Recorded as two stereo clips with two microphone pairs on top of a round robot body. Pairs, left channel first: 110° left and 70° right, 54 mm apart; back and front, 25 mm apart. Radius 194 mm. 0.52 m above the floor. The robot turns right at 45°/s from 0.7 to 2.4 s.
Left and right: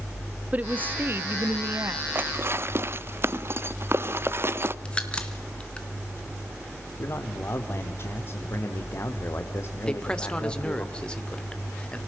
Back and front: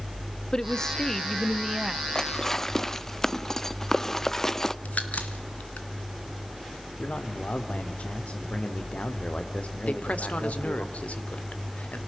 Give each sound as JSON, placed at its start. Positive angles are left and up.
{"t": 0.5, "sound": "a woman speaking", "azimuth_deg": -125, "distance_m": 1.2}
{"t": 2.1, "sound": "dishes clattering", "azimuth_deg": -120, "distance_m": 1.0}
{"t": 4.8, "sound": "a crack", "azimuth_deg": -175, "distance_m": 2.5}
{"t": 7.0, "sound": "a man speaking", "azimuth_deg": 150, "distance_m": 2.0}
{"t": 9.9, "sound": "a woman speaking", "azimuth_deg": -175, "distance_m": 2.5}